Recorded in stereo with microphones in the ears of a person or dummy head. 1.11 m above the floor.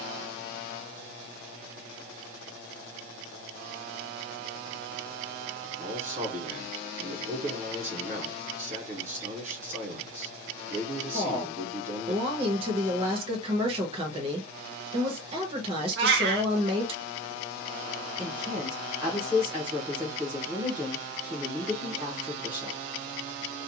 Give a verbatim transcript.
All sobbing, and with open eyes and mouth, sat in astonished silence, waiting to see what would be done. Belonging to the Alaska Commercial Company, and was advertised to sell on May twentieth. In Kent, Abbasis as representatives of religion came immediately after Bishop.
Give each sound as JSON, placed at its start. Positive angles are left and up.
{"t": 5.8, "sound": "a man speaking", "side_deg": -40, "distance_m": 1.0}
{"t": 11.1, "sound": "a woman speaking", "side_deg": -35, "distance_m": 1.0}
{"t": 16.0, "sound": "a cat meowing", "side_deg": -60, "distance_m": 0.7}
{"t": 18.2, "sound": "a woman speaking", "side_deg": -10, "distance_m": 0.8}